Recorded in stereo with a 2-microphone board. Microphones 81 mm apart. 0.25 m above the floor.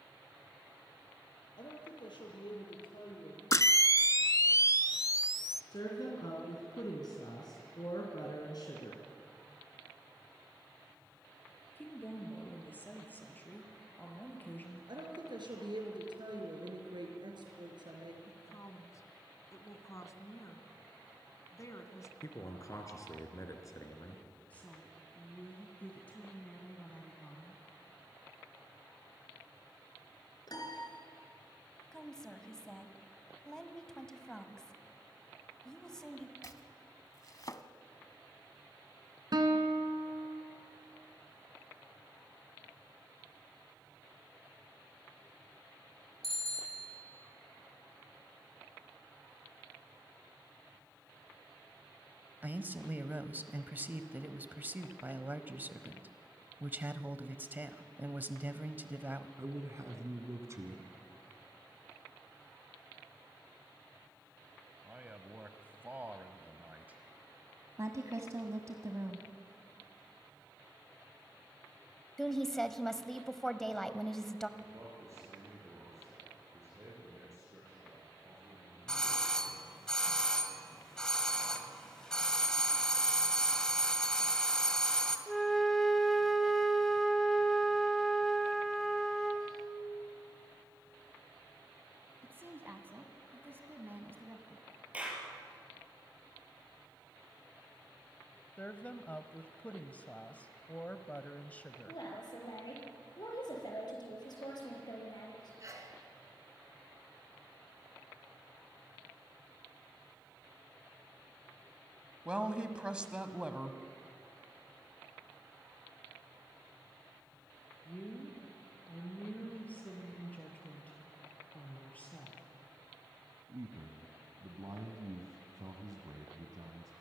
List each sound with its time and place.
1.6 s a woman speaking: 70° left (ahead or behind), 5.5 m
3.5 s a camera shutter: 45° left (ahead or behind), 0.6 m
5.7 s a woman speaking: 60° left (ahead or behind), 3 m
11.8 s a woman speaking: 20° left (ahead or behind), 4 m
14.9 s a woman speaking: 70° right (ahead or behind), 5 m
18.3 s a woman speaking: 40° left (ahead or behind), 2 m
22.2 s a man speaking: 40° left (ahead or behind), 3.5 m
24.5 s a woman speaking: 15° left (ahead or behind), 2 m
30.5 s a piano: 55° left (ahead or behind), 3.5 m
31.9 s a woman speaking: 10° left (ahead or behind), 1.8 m
36.4 s chopping: 50° left (ahead or behind), 1.2 m
39.3 s a guitar: 60° right (ahead or behind), 2 m
46.2 s a bicycle bell: 5° left (ahead or behind), 7.5 m
52.4 s a man speaking: 25° right (ahead or behind), 1.1 m
59.4 s a man speaking: 40° right (ahead or behind), 2.5 m
64.8 s a man speaking: 20° right (ahead or behind), 1.0 m
67.8 s a woman speaking: 40° right (ahead or behind), 1.4 m
72.2 s a woman speaking: 5° left (ahead or behind), 1.2 m
74.6 s a man speaking: 40° right (ahead or behind), 8 m
78.9 s a doorbell: 10° left (ahead or behind), 2.0 m
85.3 s a flute: 5° left (ahead or behind), 1.0 m
92.2 s a woman speaking: 25° right (ahead or behind), 1.6 m
94.9 s a clap: 15° right (ahead or behind), 6 m
98.6 s a woman speaking: 20° left (ahead or behind), 0.9 m
101.9 s a woman speaking: 60° left (ahead or behind), 6.5 m
105.6 s a sneeze: 40° right (ahead or behind), 3.5 m
112.2 s a woman speaking: 15° right (ahead or behind), 1.5 m
117.8 s a woman speaking: 20° left (ahead or behind), 4.5 m
123.5 s a man speaking: 50° right (ahead or behind), 1.8 m